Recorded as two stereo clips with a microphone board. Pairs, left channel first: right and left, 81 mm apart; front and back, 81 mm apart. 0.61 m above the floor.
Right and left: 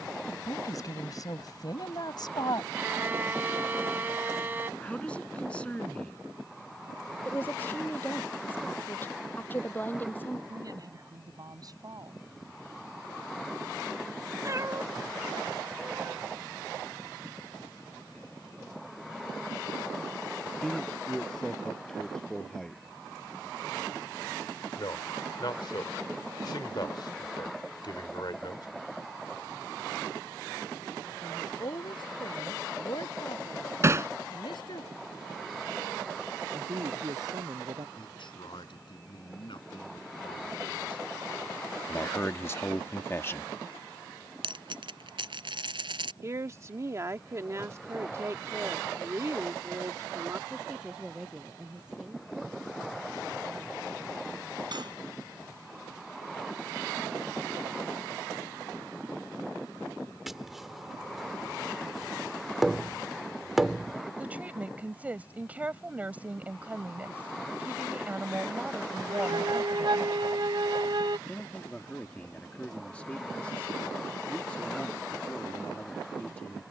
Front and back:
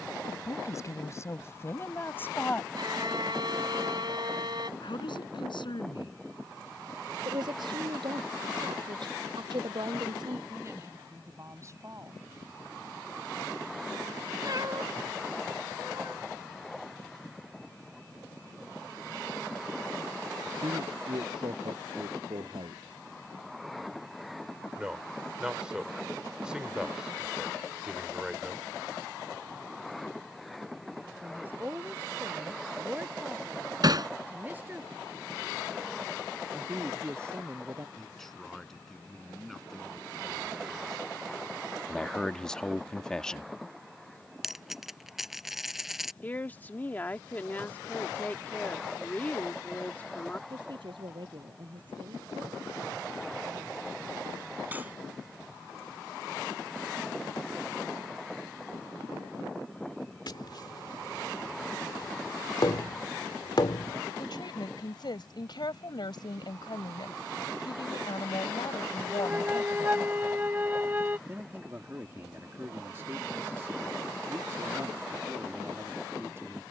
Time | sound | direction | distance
0.3 | a woman speaking | 45° right | ?
2.8 | a violin | 155° left | ?
4.8 | a man speaking | 15° right | ?
7.2 | a woman speaking | 155° right | ?
10.5 | a woman speaking | 130° left | ?
14.4 | a cat meowing | 140° left | ?
20.4 | a man speaking | 175° right | ?
24.8 | a man speaking | 105° right | ?
31.2 | a woman speaking | 115° right | ?
33.8 | hammering | 145° left | ?
36.5 | a man speaking | 120° left | ?
38.0 | a man speaking | 85° right | ?
41.9 | a man speaking | 70° right | ?
44.4 | a dropped coin | 95° left | ?
46.2 | a woman speaking | 60° left | ?
50.5 | a woman speaking | 170° left | ?
54.7 | cutlery clinking | 110° left | ?
60.3 | tapping | 5° left | ?
64.2 | a woman speaking | 20° left | ?
69.1 | a flute | 115° left | ?
71.3 | a man speaking | 150° right | ?